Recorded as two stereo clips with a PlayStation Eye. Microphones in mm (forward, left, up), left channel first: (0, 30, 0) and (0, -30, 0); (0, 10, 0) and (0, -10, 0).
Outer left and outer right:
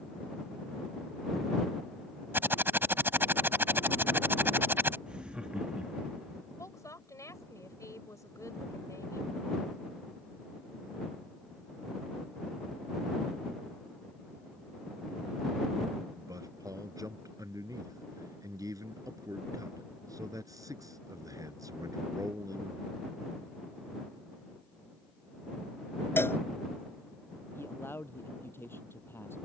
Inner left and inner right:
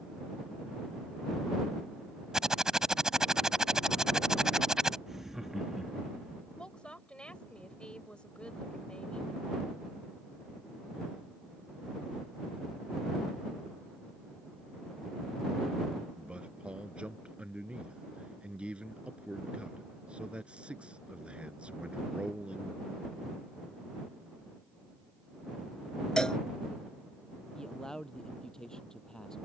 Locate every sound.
2.3 s typing on a keyboard: 40° right (ahead or behind)
5.1 s laughter: 15° right (ahead or behind)
6.6 s a woman speaking: 65° left (ahead or behind)
16.2 s a man speaking: 75° right (ahead or behind)
26.2 s a cowbell: 40° left (ahead or behind)
27.6 s a man speaking: 40° left (ahead or behind)